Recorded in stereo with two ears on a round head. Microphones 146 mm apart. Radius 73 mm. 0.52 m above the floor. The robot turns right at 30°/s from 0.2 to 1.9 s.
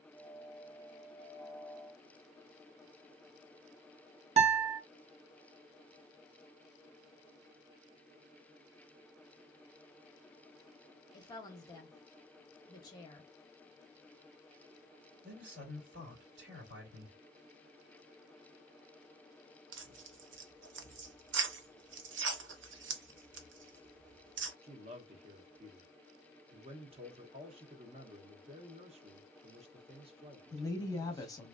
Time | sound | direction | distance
4.4 | a guitar | 35° right (ahead or behind) | 0.8 m
11.1 | a woman speaking | 25° left (ahead or behind) | 0.7 m
15.2 | a man speaking | 65° right (ahead or behind) | 1.6 m
19.7 | tearing paper | 80° right | 0.7 m
24.6 | a man speaking | 35° right (ahead or behind) | 0.8 m
30.5 | a woman speaking | 20° left (ahead or behind) | 0.9 m